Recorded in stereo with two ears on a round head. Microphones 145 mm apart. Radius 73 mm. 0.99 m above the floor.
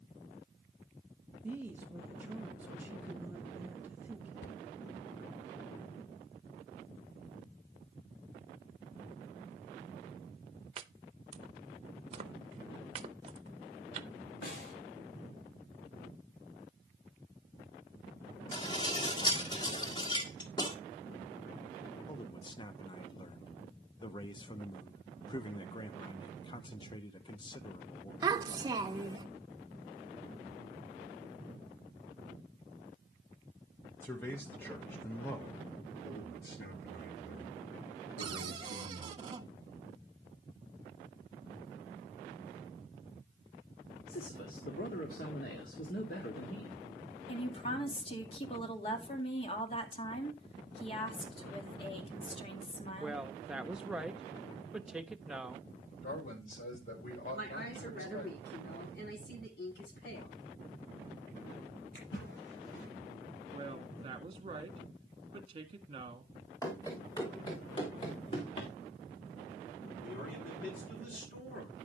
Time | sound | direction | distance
1.4 | a woman speaking | 10° right (ahead or behind) | 1.2 m
4.4 | a cupboard door | 55° left (ahead or behind) | 0.5 m
10.8 | chopping | 40° right (ahead or behind) | 0.7 m
14.4 | a snare drum | 60° left (ahead or behind) | 3.5 m
18.5 | dishes clattering | 30° left (ahead or behind) | 1.7 m
22.1 | a man speaking | 30° left (ahead or behind) | 0.8 m
28.2 | a child speaking | 25° right (ahead or behind) | 0.6 m
34.0 | a man speaking | 15° left (ahead or behind) | 1.3 m
36.0 | a man speaking | 75° left (ahead or behind) | 9.5 m
38.2 | a cupboard door | 30° right (ahead or behind) | 1.0 m
44.1 | a man speaking | 65° left (ahead or behind) | 1.7 m
47.3 | a woman speaking | 40° left (ahead or behind) | 2.0 m
53.0 | a woman speaking | 5° right (ahead or behind) | 0.8 m
56.0 | a man speaking | 55° left (ahead or behind) | 5 m
57.3 | a woman speaking | 70° left (ahead or behind) | 8.5 m
62.0 | a splash | 80° left | 6 m
63.5 | a woman speaking | 35° right (ahead or behind) | 1.8 m
66.6 | running footsteps | 25° left (ahead or behind) | 4.5 m
70.0 | a man speaking | 60° left (ahead or behind) | 9 m